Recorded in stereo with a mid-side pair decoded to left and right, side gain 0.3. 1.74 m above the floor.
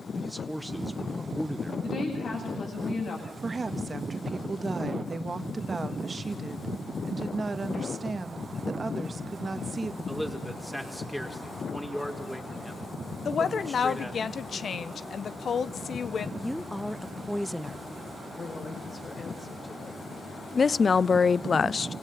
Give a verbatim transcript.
These horses were not ordinary. The day passed pleasantly enough. Perhaps after people died, they walked about as she did, and did not understand that others could not see them. Elizabeth sat scarcely twenty yards away from him. The weather now began to change, and the cold sea wind... You are a poisoner. Miss Melbury blushed.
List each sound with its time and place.
0.1 s a man speaking: 5° right, 1.5 m
1.8 s a woman speaking: 60° left, 9.5 m
3.4 s a woman speaking: 50° right, 2 m
10.1 s a man speaking: straight ahead, 5 m
13.2 s a woman speaking: 65° left, 1.2 m
16.4 s a woman speaking: 5° right, 0.6 m
18.4 s a woman speaking: 40° left, 7.5 m
20.6 s a woman speaking: 45° left, 0.7 m